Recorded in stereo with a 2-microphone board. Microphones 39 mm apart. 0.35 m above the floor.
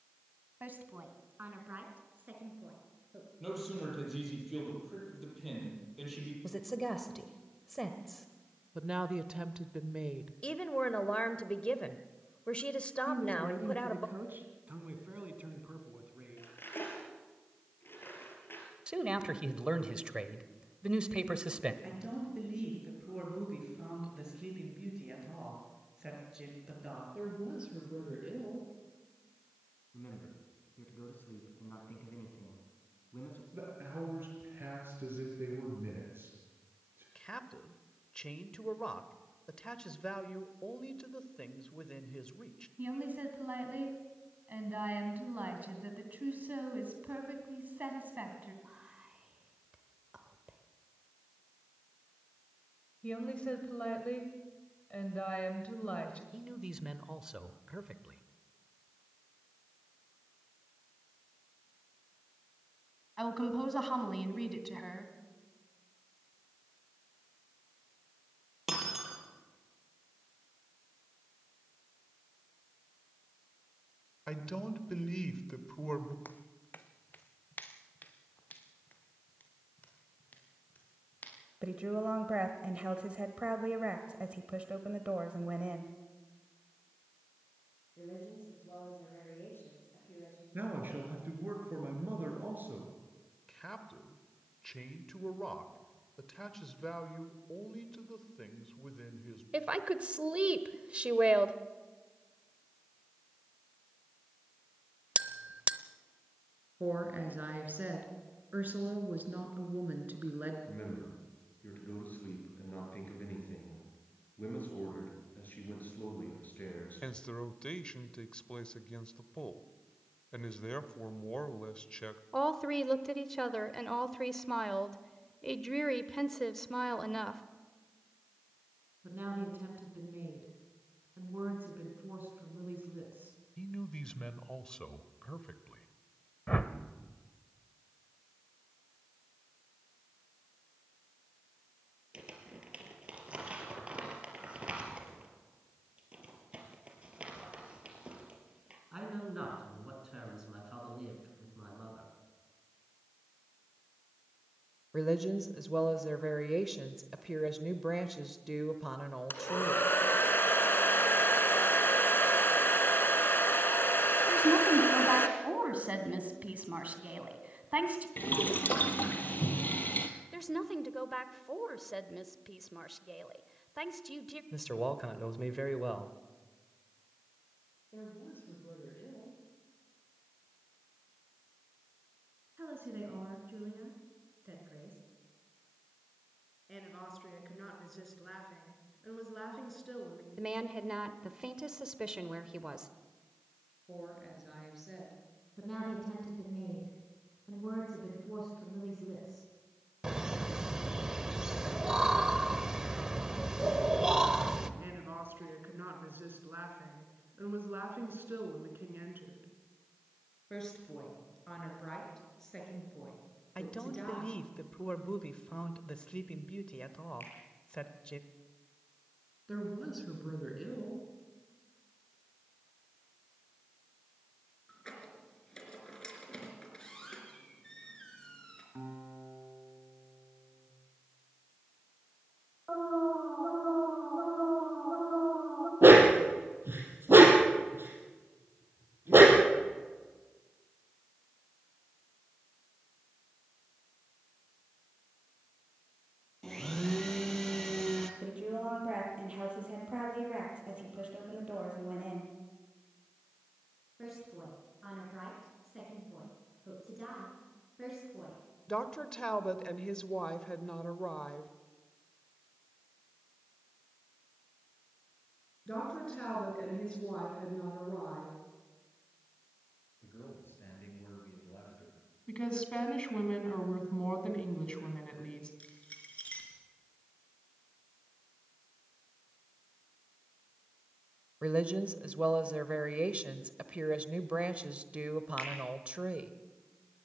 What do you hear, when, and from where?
0.6 s a woman speaking: 55° right (ahead or behind), 2.5 m; by 3.3 s 50° right (ahead or behind), 6 m
3.4 s a man speaking: 5° right (ahead or behind), 9 m
6.4 s a woman speaking: 5° left (ahead or behind), 1.1 m
8.8 s a woman speaking: 20° right (ahead or behind), 0.8 m
10.4 s a woman speaking: 35° left (ahead or behind), 1.0 m
13.1 s a woman speaking: 65° right (ahead or behind), 2.5 m
14.7 s a man speaking: 40° right (ahead or behind), 3 m
16.4 s cutlery clinking: 75° left (ahead or behind), 4 m
18.9 s a man speaking: 25° right (ahead or behind), 1.2 m
21.8 s a man speaking: 15° right (ahead or behind), 7 m
27.1 s a woman speaking: 25° right (ahead or behind), 8 m
29.9 s a man speaking: 65° left (ahead or behind), 3 m
33.5 s a man speaking: 75° right (ahead or behind), 5.5 m
37.1 s a man speaking: 25° left (ahead or behind), 1.2 m
42.8 s a woman speaking: 50° right (ahead or behind), 2.5 m
48.6 s whispering: 25° right (ahead or behind), 1.1 m
53.0 s a woman speaking: 35° left (ahead or behind), 1.7 m
56.3 s a man speaking: 15° right (ahead or behind), 1.0 m
63.2 s a woman speaking: 5° left (ahead or behind), 2.5 m
68.7 s breaking glass: 10° right (ahead or behind), 4.5 m
74.3 s a man speaking: 20° left (ahead or behind), 1.5 m
76.2 s footsteps: 55° left (ahead or behind), 0.7 m; by 81.3 s 45° left (ahead or behind), 5 m
81.6 s a woman speaking: 35° right (ahead or behind), 1.2 m
88.0 s a woman speaking: 75° left (ahead or behind), 7 m
90.5 s a man speaking: 60° right (ahead or behind), 4.5 m
93.5 s a man speaking: 10° left (ahead or behind), 1.5 m
99.5 s a woman speaking: 30° right (ahead or behind), 1.0 m
105.2 s a bell: 35° right (ahead or behind), 0.6 m
106.8 s a woman speaking: 55° right (ahead or behind), 3.5 m
110.7 s a man speaking: 50° left (ahead or behind), 7 m
117.0 s a man speaking: 30° left (ahead or behind), 0.9 m
122.3 s a woman speaking: 10° left (ahead or behind), 0.8 m
129.0 s a woman speaking: 60° right (ahead or behind), 4 m
133.6 s a man speaking: 20° left (ahead or behind), 1.1 m
136.5 s a whoosh: 35° left (ahead or behind), 0.9 m
142.1 s crumpling: 30° right (ahead or behind), 3.5 m
148.9 s a man speaking: 15° right (ahead or behind), 4 m
154.9 s a woman speaking: 5° right (ahead or behind), 1.0 m
159.3 s a hair dryer: 70° left (ahead or behind), 1.6 m
164.3 s a woman speaking: 45° right (ahead or behind), 2.5 m
168.2 s boiling: 55° left (ahead or behind), 1.7 m
170.3 s a woman speaking: 5° left (ahead or behind), 0.9 m
174.5 s a man speaking: 5° left (ahead or behind), 1.2 m
177.9 s a woman speaking: 75° left (ahead or behind), 7.5 m
182.6 s a woman speaking: 75° right (ahead or behind), 5 m
186.7 s a woman speaking: 5° left (ahead or behind), 5 m
190.4 s a woman speaking: 20° right (ahead or behind), 1.0 m
193.9 s a woman speaking: 10° right (ahead or behind), 7 m
195.6 s a woman speaking: 5° left (ahead or behind), 4 m
200.0 s laughter: 15° right (ahead or behind), 1.4 m
204.8 s a woman speaking: 75° right (ahead or behind), 4 m
210.5 s a woman speaking: 15° left (ahead or behind), 6 m
213.6 s a man speaking: 30° left (ahead or behind), 1.0 m
217.2 s a finger snap: 80° left, 7 m
219.5 s a woman speaking: 5° right (ahead or behind), 4.5 m
224.7 s a squeak: 25° left (ahead or behind), 4 m
228.8 s a guitar: 60° right (ahead or behind), 3.5 m
232.7 s an alarm: 15° right (ahead or behind), 3 m
235.8 s a dog barking: 80° right, 3 m
246.4 s a blender: 15° left (ahead or behind), 2 m
248.2 s a woman speaking: 30° right (ahead or behind), 7.5 m
254.0 s a woman speaking: 5° right (ahead or behind), 5.5 m
258.7 s a woman speaking: 20° left (ahead or behind), 1.0 m
265.7 s a woman speaking: 30° left (ahead or behind), 5.5 m
270.0 s a man speaking: 75° left (ahead or behind), 7.5 m
272.3 s a woman speaking: 30° left (ahead or behind), 3.5 m
275.6 s keys jangling: 35° left (ahead or behind), 3.5 m
281.4 s a woman speaking: 35° right (ahead or behind), 1.1 m
285.4 s a finger snap: 40° left (ahead or behind), 5 m